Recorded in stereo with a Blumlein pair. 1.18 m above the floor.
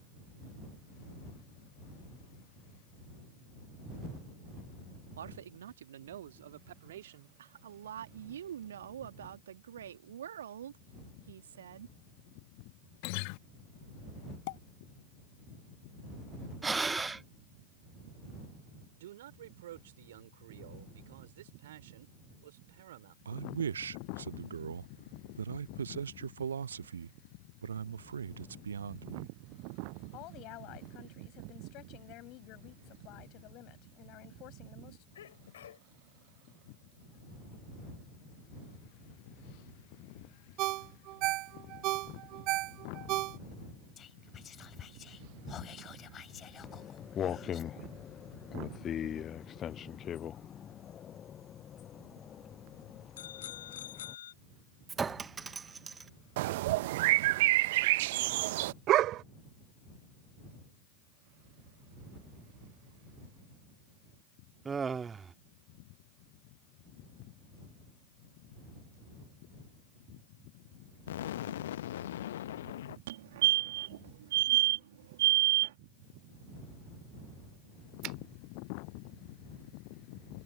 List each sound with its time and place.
5.2 s a man speaking: 65° right; by 7.3 s 55° right
7.4 s a woman speaking: 65° right
13.0 s a guitar: 45° left
14.5 s a pop: 50° left
16.6 s breathing: 10° right
19.0 s a man speaking: 55° right
23.2 s a man speaking: 70° right
30.1 s a woman speaking: 40° left
35.1 s a sneeze: 65° left
40.6 s a ringtone: 40° right
44.0 s whispering: 25° left
46.6 s footsteps: 25° left
53.2 s a bicycle bell: 60° left
54.9 s a clink: 15° right
56.4 s a bird: 50° right
58.9 s a dog barking: 35° right
64.7 s laughter: 20° right
71.1 s an explosion: 60° left
73.1 s a fire alarm: 55° right
78.0 s a finger snap: 40° right